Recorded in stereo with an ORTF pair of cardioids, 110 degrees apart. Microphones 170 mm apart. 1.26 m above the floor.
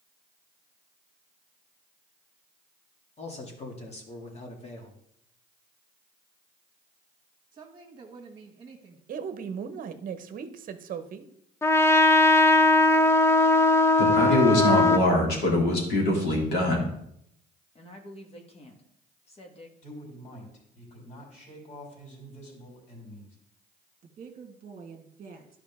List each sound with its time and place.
3.2 s a man speaking: 35° left, 2 m
7.5 s a woman speaking: 30° right, 1.8 m
9.1 s a woman speaking: 50° right, 0.9 m
11.6 s a trumpet: 15° left, 0.6 m
14.0 s a man speaking: 65° left, 3 m
17.8 s a woman speaking: 35° left, 1.5 m
19.8 s a man speaking: 45° left, 4.5 m
24.0 s a woman speaking: 40° right, 1.6 m